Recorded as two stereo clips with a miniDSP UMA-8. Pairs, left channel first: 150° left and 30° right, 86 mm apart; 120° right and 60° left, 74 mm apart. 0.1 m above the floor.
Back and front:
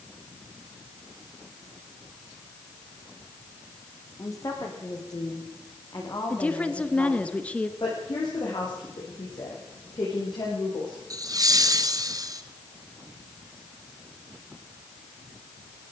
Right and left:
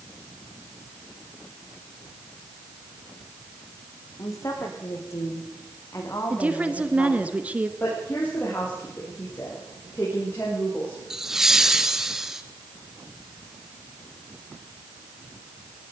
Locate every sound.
4.2 s a woman speaking: 165° right, 5.5 m; by 7.3 s 175° right, 8 m
6.3 s a woman speaking: 100° left, 1.1 m
7.8 s a woman speaking: 175° left, 6.5 m
11.1 s laughter: 20° right, 2.0 m